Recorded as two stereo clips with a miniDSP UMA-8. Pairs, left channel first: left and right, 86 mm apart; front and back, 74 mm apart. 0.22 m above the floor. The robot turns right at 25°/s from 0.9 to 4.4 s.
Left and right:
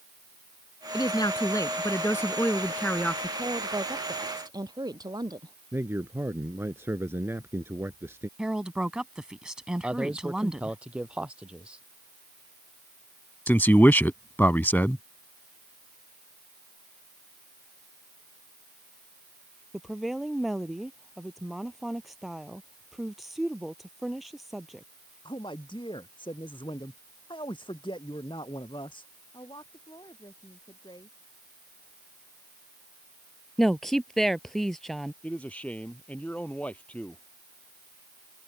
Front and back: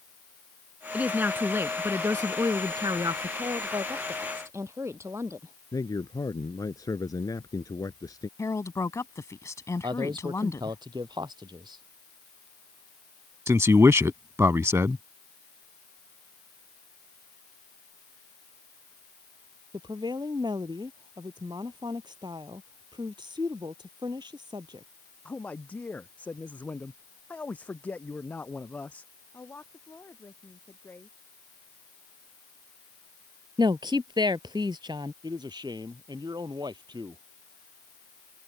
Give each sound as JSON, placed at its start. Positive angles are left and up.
{"t": 0.9, "sound": "a woman speaking", "azimuth_deg": 110}
{"t": 3.4, "sound": "a woman speaking", "azimuth_deg": -155}
{"t": 5.7, "sound": "a man speaking", "azimuth_deg": -30}
{"t": 8.4, "sound": "a woman speaking", "azimuth_deg": -10}
{"t": 9.8, "sound": "a man speaking", "azimuth_deg": -165}
{"t": 13.5, "sound": "a man speaking", "azimuth_deg": 150}
{"t": 19.7, "sound": "a woman speaking", "azimuth_deg": 180}
{"t": 25.2, "sound": "a man speaking", "azimuth_deg": 70}
{"t": 29.3, "sound": "a woman speaking", "azimuth_deg": 65}
{"t": 33.6, "sound": "a woman speaking", "azimuth_deg": 175}
{"t": 35.2, "sound": "a man speaking", "azimuth_deg": 165}